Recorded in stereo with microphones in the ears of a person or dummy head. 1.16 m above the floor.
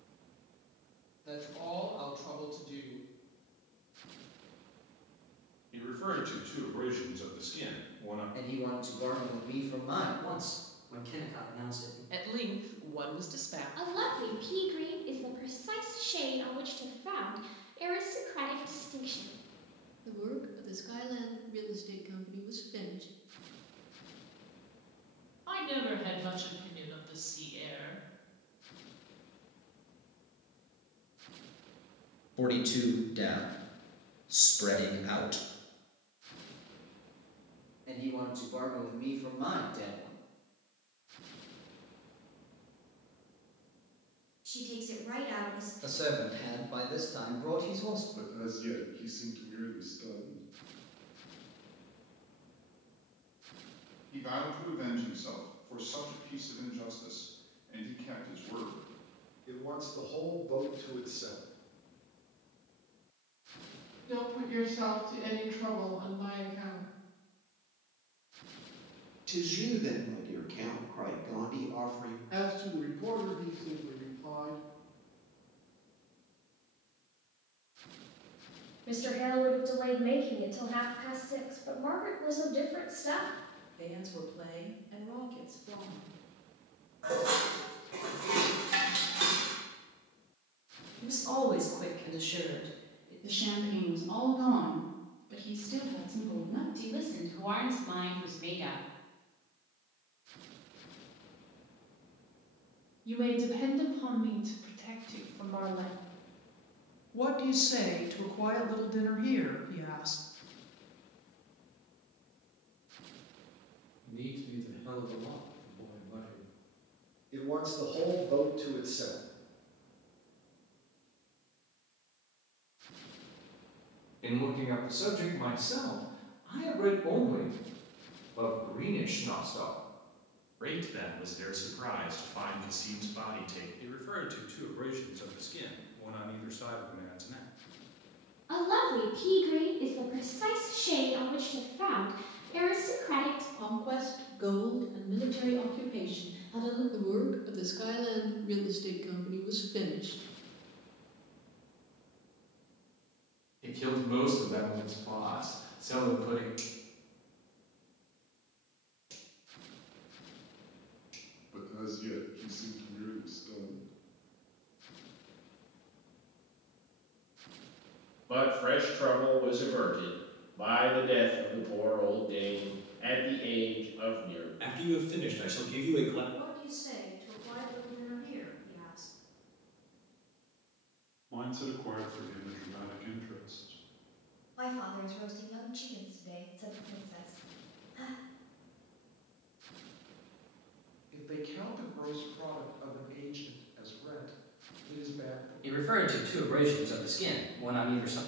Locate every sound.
1.2 s a woman speaking: 5° right (ahead or behind), 1.2 m
5.7 s a man speaking: 40° right (ahead or behind), 1.0 m
8.3 s a man speaking: 60° left (ahead or behind), 0.8 m
10.2 s a man speaking: 40° right (ahead or behind), 0.9 m
12.1 s a woman speaking: 45° right (ahead or behind), 0.5 m
13.8 s a woman speaking: 30° right (ahead or behind), 0.6 m
20.1 s a woman speaking: 70° right (ahead or behind), 0.6 m
25.5 s a woman speaking: 60° right (ahead or behind), 0.8 m
32.4 s a man speaking: 75° left (ahead or behind), 0.6 m
37.9 s a man speaking: 65° right (ahead or behind), 1.5 m
44.5 s a woman speaking: 55° right (ahead or behind), 1.0 m
45.8 s a man speaking: 20° right (ahead or behind), 0.7 m
48.1 s a man speaking: 35° right (ahead or behind), 1.1 m
54.1 s a man speaking: 40° right (ahead or behind), 1.4 m
59.5 s a man speaking: 65° right (ahead or behind), 1.6 m
64.1 s a woman speaking: 40° right (ahead or behind), 1.2 m
69.3 s a woman speaking: 50° right (ahead or behind), 0.9 m
72.3 s a man speaking: 75° right (ahead or behind), 1.9 m
78.9 s a woman speaking: 40° right (ahead or behind), 1.0 m
83.8 s a woman speaking: 60° right (ahead or behind), 1.3 m
87.0 s dishes clattering: 70° right (ahead or behind), 0.5 m
91.0 s a woman speaking: 15° right (ahead or behind), 1.3 m
93.2 s a woman speaking: 50° right (ahead or behind), 1.1 m
96.8 s a woman speaking: 10° right (ahead or behind), 0.9 m
103.0 s a woman speaking: 20° right (ahead or behind), 0.8 m
107.1 s a woman speaking: 60° left (ahead or behind), 0.5 m
114.0 s a man speaking: 20° right (ahead or behind), 1.4 m
117.3 s a man speaking: 50° right (ahead or behind), 0.7 m
124.2 s a man speaking: 35° left (ahead or behind), 0.7 m
130.6 s a man speaking: 70° right (ahead or behind), 1.0 m
133.8 s a man speaking: 65° left (ahead or behind), 0.5 m
138.5 s a woman speaking: 15° right (ahead or behind), 1.8 m
143.6 s a woman speaking: 30° right (ahead or behind), 1.5 m
146.9 s a woman speaking: 25° right (ahead or behind), 0.6 m
153.6 s a man speaking: 40° right (ahead or behind), 1.7 m
156.6 s a finger snap: 85° right, 1.7 m
161.5 s a man speaking: centre (ahead or behind), 0.6 m
168.3 s a man speaking: 20° right (ahead or behind), 1.6 m
174.6 s a man speaking: 40° right (ahead or behind), 1.0 m
176.3 s a woman speaking: 65° right (ahead or behind), 1.2 m
181.3 s a man speaking: 55° right (ahead or behind), 1.4 m
184.6 s a woman speaking: 60° left (ahead or behind), 0.9 m
191.1 s a woman speaking: 75° right (ahead or behind), 0.9 m
195.6 s a man speaking: 65° right (ahead or behind), 1.5 m